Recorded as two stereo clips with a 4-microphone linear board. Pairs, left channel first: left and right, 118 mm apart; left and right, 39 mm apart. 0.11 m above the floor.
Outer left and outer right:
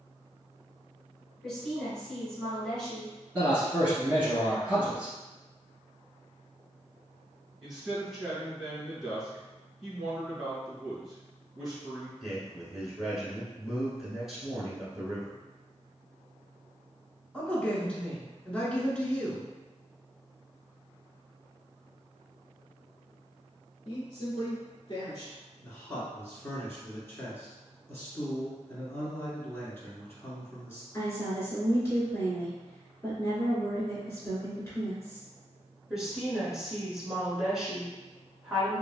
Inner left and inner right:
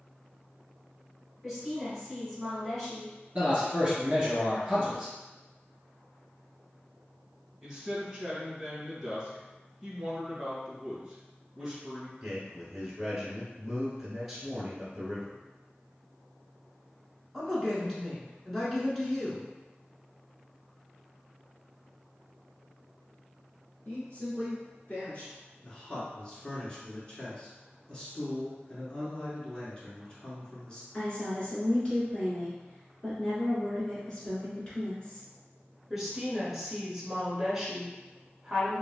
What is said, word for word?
Let us first measure our cudgels. Instead of chatting with them in the dusk, he wandered about the woods, whispering. Dick, with his regiment, moved the next morning up the river. Uncle gave him to me, and I give him to you. He simply vanished. The hut was furnished with a chest, a stool, and an unlighted lantern which hung from the... I saw this only too plainly, but never a word of it was spoken between us. Christina sees Monaldeschi, Haddam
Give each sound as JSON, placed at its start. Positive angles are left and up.
{"t": 1.4, "sound": "a woman speaking", "side_deg": 5, "distance_m": 1.5}
{"t": 3.4, "sound": "a man speaking", "side_deg": -15, "distance_m": 1.2}
{"t": 7.6, "sound": "a man speaking", "side_deg": 0, "distance_m": 1.8}
{"t": 12.2, "sound": "a man speaking", "side_deg": 0, "distance_m": 1.1}
{"t": 17.3, "sound": "a man speaking", "side_deg": 10, "distance_m": 1.1}
{"t": 23.9, "sound": "a woman speaking", "side_deg": 40, "distance_m": 1.4}
{"t": 25.6, "sound": "a man speaking", "side_deg": 20, "distance_m": 1.2}
{"t": 30.9, "sound": "a woman speaking", "side_deg": 25, "distance_m": 1.4}
{"t": 35.9, "sound": "a woman speaking", "side_deg": -5, "distance_m": 1.1}